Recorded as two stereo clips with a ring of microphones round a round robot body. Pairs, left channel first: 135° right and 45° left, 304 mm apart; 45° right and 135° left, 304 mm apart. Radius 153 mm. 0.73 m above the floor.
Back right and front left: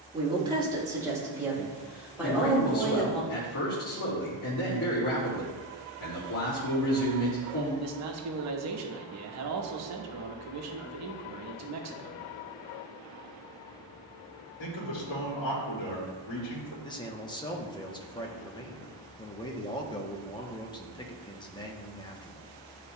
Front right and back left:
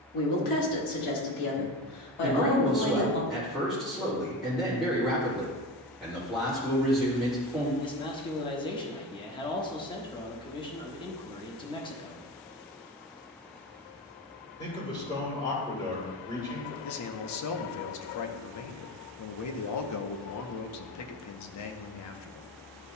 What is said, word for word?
We will test it, suggested the other. The But brain will going swell, along. at first slowly and then very rapidly, and the class will resume its com- This masculinization idea had also sent her on a commission of inquiry into Mexico. Think of a stone aqueduct reaching for This animal seldom fails to frighten her neighbor, and away they all go with long ropes and picket pins dangling after them.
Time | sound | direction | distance
0.1 | a woman speaking | 25° right | 1.9 m
2.2 | a man speaking | 135° right | 1.6 m
7.8 | a man speaking | 25° left | 1.0 m
14.6 | a man speaking | 120° right | 2.5 m
16.8 | a man speaking | 60° right | 0.9 m